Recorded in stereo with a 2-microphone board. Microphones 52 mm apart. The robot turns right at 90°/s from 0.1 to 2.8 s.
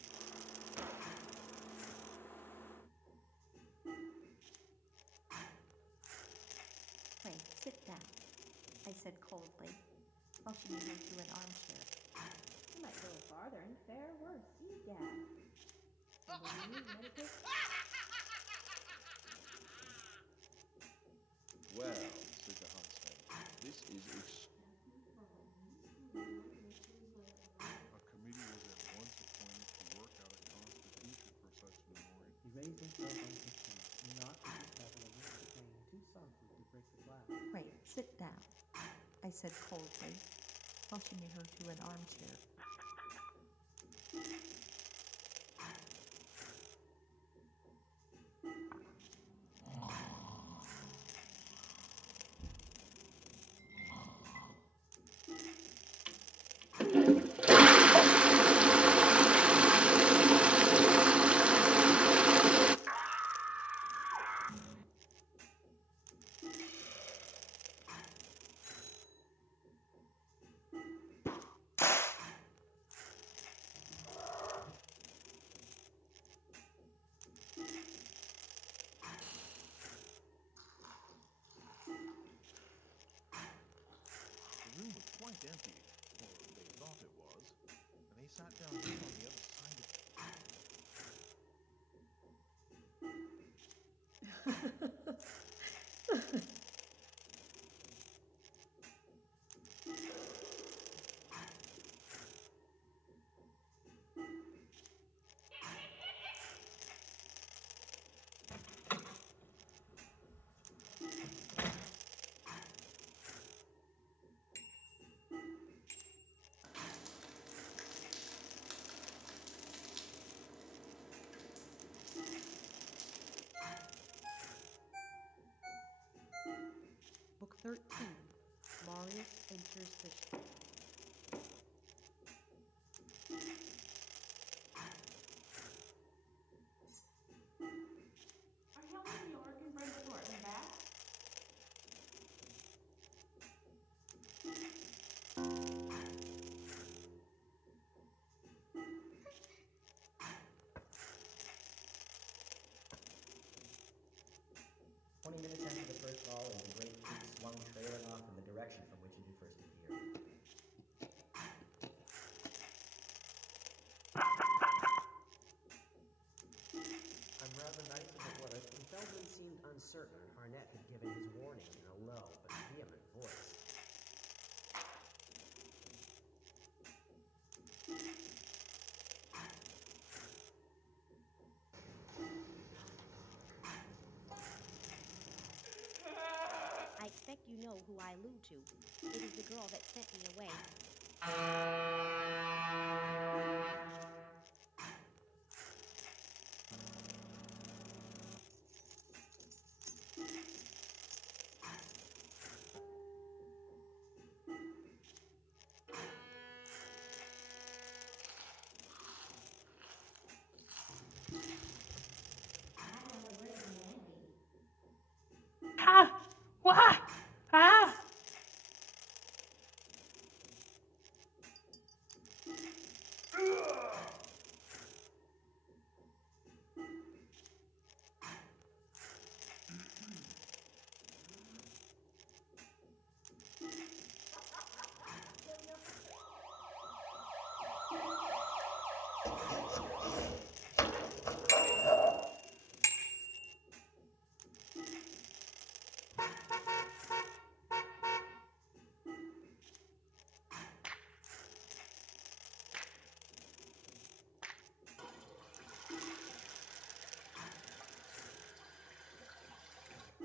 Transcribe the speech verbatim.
Wait, sit down, I said coldly, motioning her to an armchair. You might go farther and fare worse, egad. Well, said the huntsman, this is ex- A committee was at once appointed to work out a constitution for such an annoyance. He raised himself on his chair and knocked with his pebble against the pane too softly to break the glass. Wait, sit down, I said coldly, motioning her to an armchair. The room was quite empty, or they thought it was, and they sat down just on the other side of Book thirteen, Marius Enters the Sh- Are Helen York and Brenda Thornton back? Twenty minutes after the first volley, the great fleet swung trailing off in the direction from which it had first appeared. I'm rather nice about what I think. When Feldman seemed uncertain, Arnett had given his warning in a low but vehement voice. I expect you know who I allude to. It is the girl that sent me away. I know a word by that name. Ah! Wah! Ah!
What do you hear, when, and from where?
0.8 s a gunshot: 135° right, 1.0 m; by 1.4 s 80° right, 1.0 m
7.2 s a woman speaking: 50° right (ahead or behind), 1.8 m
12.7 s a woman speaking: 70° left (ahead or behind), 2 m
16.3 s laughter: 5° left (ahead or behind), 2 m
21.7 s a man speaking: 10° left (ahead or behind), 1.6 m
24.6 s a woman speaking: 75° right (ahead or behind), 9 m
27.9 s a man speaking: 15° left (ahead or behind), 1.2 m
32.4 s a man speaking: 55° left (ahead or behind), 2 m
37.5 s a woman speaking: 65° left (ahead or behind), 1.3 m
42.6 s an alarm: 25° left (ahead or behind), 1.5 m
48.7 s snoring: 35° left (ahead or behind), 3 m
53.6 s a clink: 75° right (ahead or behind), 3.5 m
56.1 s a toilet flushing: 20° right (ahead or behind), 0.7 m
62.9 s a scream: 25° right (ahead or behind), 1.4 m
66.6 s a hiss: 50° left (ahead or behind), 1.4 m
68.6 s a bicycle bell: 55° left (ahead or behind), 4 m
71.2 s a crack: 55° left (ahead or behind), 0.5 m
73.7 s a cat meowing: 60° left (ahead or behind), 0.8 m
79.2 s frying: 30° right (ahead or behind), 3 m
80.6 s chewing: 55° right (ahead or behind), 6.5 m
84.6 s a man speaking: centre (ahead or behind), 0.9 m
88.8 s a microwave: 25° right (ahead or behind), 8 m
94.2 s a giggle: 70° right (ahead or behind), 1.2 m
100.1 s a cough: 65° left (ahead or behind), 3 m
105.5 s laughter: 15° right (ahead or behind), 3 m
108.5 s a door slam: 40° left (ahead or behind), 3 m
114.5 s a bicycle bell: 85° left, 2.5 m
116.6 s dripping: 10° right (ahead or behind), 1.7 m
123.5 s a ringtone: 15° right (ahead or behind), 4 m
127.4 s a woman speaking: 5° left (ahead or behind), 1.4 m
130.3 s knocking: 40° left (ahead or behind), 1.1 m
136.9 s cutlery clinking: 75° left (ahead or behind), 4 m
138.8 s a woman speaking: 55° right (ahead or behind), 7.5 m
145.4 s a guitar: 75° right (ahead or behind), 3 m
149.2 s a gasp: 10° right (ahead or behind), 2 m
150.8 s a drawer: 65° left (ahead or behind), 1.6 m
155.2 s a man speaking: 75° right (ahead or behind), 4.5 m
160.1 s ticking: 80° left, 1.8 m
164.2 s an alarm: 40° left (ahead or behind), 0.9 m
167.4 s a woman speaking: 60° left (ahead or behind), 5 m
168.7 s a man speaking: 80° left, 3.5 m
174.7 s a clap: 85° right, 7 m
181.7 s whispering: 80° right, 4 m
185.6 s a gasp: 45° right (ahead or behind), 4.5 m
187.0 s a woman speaking: 15° left (ahead or behind), 0.8 m
191.2 s a car horn: 25° right (ahead or behind), 7 m
196.7 s a microwave: 45° left (ahead or behind), 1.4 m
198.5 s keys jangling: 65° right (ahead or behind), 1.5 m
202.7 s a guitar: 80° left, 3 m
205.9 s a violin: 55° right (ahead or behind), 7 m
208.2 s chewing: 30° right (ahead or behind), 6 m
210.9 s writing: 30° right (ahead or behind), 2 m
212.8 s a woman speaking: 50° right (ahead or behind), 9 m
215.8 s a scream: 50° left (ahead or behind), 0.7 m
221.6 s a clink: 80° right, 0.9 m
223.3 s a scream: 70° right (ahead or behind), 5 m
229.7 s breathing: 30° right (ahead or behind), 4.5 m
234.3 s laughter: 50° left (ahead or behind), 2.5 m
236.1 s a siren: 20° right (ahead or behind), 7.5 m; by 240.2 s 40° right (ahead or behind), 8.5 m
239.2 s chopping: 80° left, 4.5 m
241.5 s a bicycle bell: 85° left, 4 m
246.1 s a car horn: 80° left, 2 m
250.8 s a crack: 20° right (ahead or behind), 0.7 m
255.0 s a toilet flushing: 20° right (ahead or behind), 4.5 m